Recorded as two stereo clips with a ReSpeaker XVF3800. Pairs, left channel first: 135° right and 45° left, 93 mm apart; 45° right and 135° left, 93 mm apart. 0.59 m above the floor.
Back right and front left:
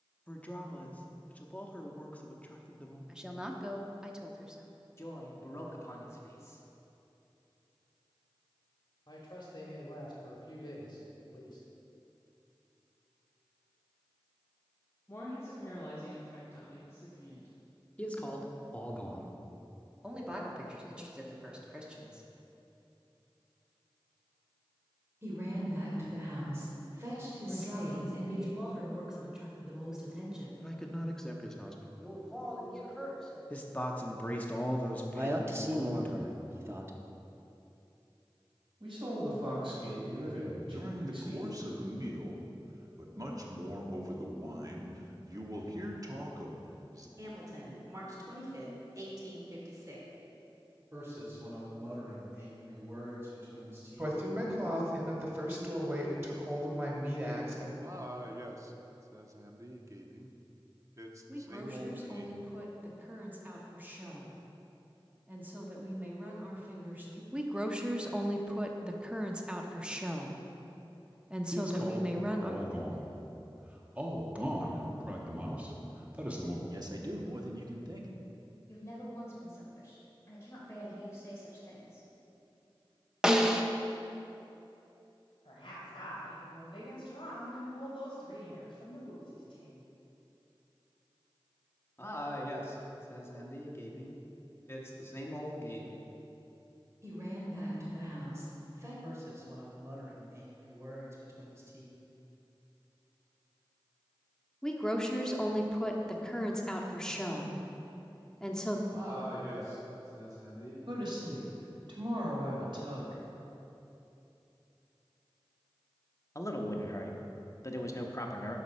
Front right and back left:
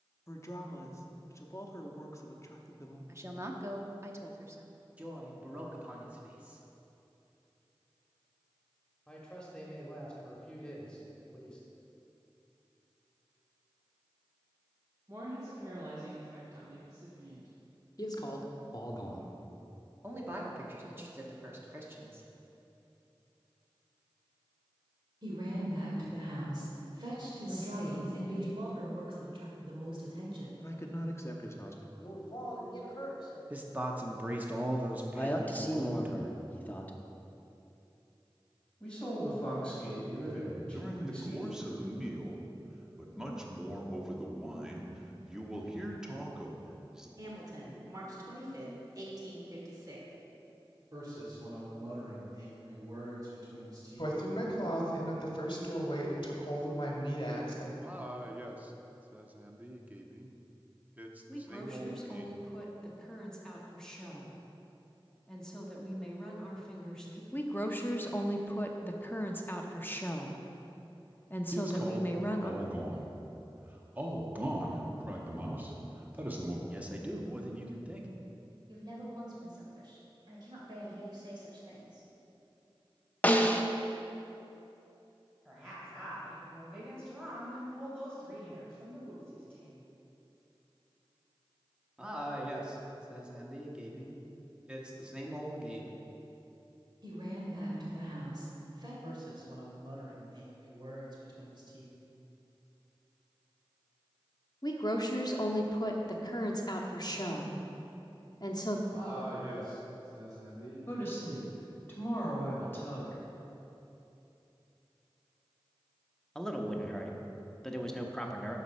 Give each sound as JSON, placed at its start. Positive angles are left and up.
{"t": 0.3, "sound": "a woman speaking", "azimuth_deg": -75, "distance_m": 0.8}
{"t": 3.1, "sound": "a woman speaking", "azimuth_deg": 120, "distance_m": 0.7}
{"t": 5.0, "sound": "a man speaking", "azimuth_deg": -160, "distance_m": 1.1}
{"t": 9.1, "sound": "a man speaking", "azimuth_deg": -125, "distance_m": 1.3}
{"t": 15.1, "sound": "a woman speaking", "azimuth_deg": 170, "distance_m": 1.1}
{"t": 18.0, "sound": "a man speaking", "azimuth_deg": -65, "distance_m": 0.9}
{"t": 20.0, "sound": "a man speaking", "azimuth_deg": 115, "distance_m": 1.1}
{"t": 25.2, "sound": "a woman speaking", "azimuth_deg": 105, "distance_m": 1.6}
{"t": 27.5, "sound": "a woman speaking", "azimuth_deg": 130, "distance_m": 2.0}
{"t": 30.6, "sound": "a man speaking", "azimuth_deg": -55, "distance_m": 0.7}
{"t": 32.0, "sound": "a man speaking", "azimuth_deg": -40, "distance_m": 1.4}
{"t": 33.5, "sound": "a man speaking", "azimuth_deg": 180, "distance_m": 0.6}
{"t": 35.1, "sound": "a man speaking", "azimuth_deg": 10, "distance_m": 0.7}
{"t": 38.8, "sound": "a man speaking", "azimuth_deg": 35, "distance_m": 3.0}
{"t": 40.7, "sound": "a man speaking", "azimuth_deg": 55, "distance_m": 1.0}
{"t": 47.2, "sound": "a woman speaking", "azimuth_deg": 90, "distance_m": 1.6}
{"t": 50.9, "sound": "a man speaking", "azimuth_deg": 100, "distance_m": 1.8}
{"t": 54.0, "sound": "a woman speaking", "azimuth_deg": -15, "distance_m": 1.6}
{"t": 57.8, "sound": "a man speaking", "azimuth_deg": 70, "distance_m": 0.7}
{"t": 61.3, "sound": "a woman speaking", "azimuth_deg": 25, "distance_m": 1.2}
{"t": 67.3, "sound": "a woman speaking", "azimuth_deg": -20, "distance_m": 0.6}
{"t": 71.5, "sound": "a man speaking", "azimuth_deg": 100, "distance_m": 0.8}
{"t": 76.7, "sound": "a man speaking", "azimuth_deg": 65, "distance_m": 0.9}
{"t": 78.7, "sound": "a woman speaking", "azimuth_deg": 170, "distance_m": 3.0}
{"t": 83.2, "sound": "a snare drum", "azimuth_deg": -25, "distance_m": 0.5}
{"t": 85.5, "sound": "a woman speaking", "azimuth_deg": -160, "distance_m": 2.5}
{"t": 92.0, "sound": "a man speaking", "azimuth_deg": -155, "distance_m": 1.1}
{"t": 97.0, "sound": "a woman speaking", "azimuth_deg": 100, "distance_m": 2.5}
{"t": 99.0, "sound": "a man speaking", "azimuth_deg": 105, "distance_m": 2.0}
{"t": 104.6, "sound": "a woman speaking", "azimuth_deg": -55, "distance_m": 0.8}
{"t": 108.9, "sound": "a man speaking", "azimuth_deg": 85, "distance_m": 2.5}
{"t": 110.9, "sound": "a woman speaking", "azimuth_deg": 20, "distance_m": 2.0}
{"t": 116.3, "sound": "a man speaking", "azimuth_deg": -125, "distance_m": 0.7}